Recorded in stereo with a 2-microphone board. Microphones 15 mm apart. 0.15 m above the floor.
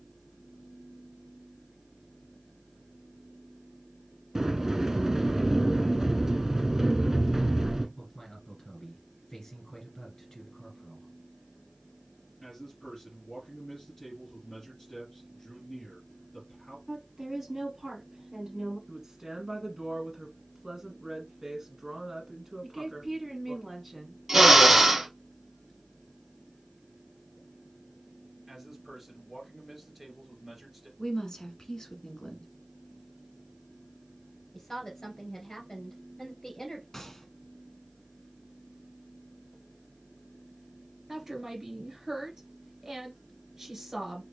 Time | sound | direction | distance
4.3 | a sliding door | 25° right (ahead or behind) | 0.9 m
8.0 | a man speaking | 30° left (ahead or behind) | 2 m
12.4 | a man speaking | 25° left (ahead or behind) | 3 m
16.9 | a woman speaking | 30° right (ahead or behind) | 3 m
18.9 | a woman speaking | 30° right (ahead or behind) | 1.3 m
22.6 | a woman speaking | 5° right (ahead or behind) | 1.1 m
24.3 | a drill | 35° right (ahead or behind) | 3 m
28.5 | a man speaking | 20° right (ahead or behind) | 3 m
31.0 | a woman speaking | 40° left (ahead or behind) | 1.3 m
34.5 | a woman speaking | 25° left (ahead or behind) | 2.5 m
36.9 | a gunshot | 25° left (ahead or behind) | 0.9 m
41.1 | a woman speaking | 35° right (ahead or behind) | 2.5 m